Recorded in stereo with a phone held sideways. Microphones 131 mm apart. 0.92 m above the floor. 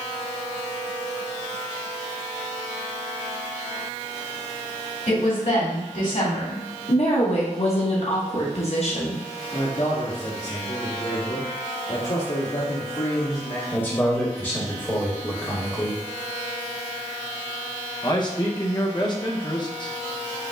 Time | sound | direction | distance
5.1 | a woman speaking | 80° left | 2 m
6.9 | a woman speaking | 55° left (ahead or behind) | 0.9 m
9.5 | a man speaking | 70° left (ahead or behind) | 1.4 m
13.7 | a man speaking | 20° left (ahead or behind) | 1.1 m
18.0 | a man speaking | 35° left (ahead or behind) | 0.8 m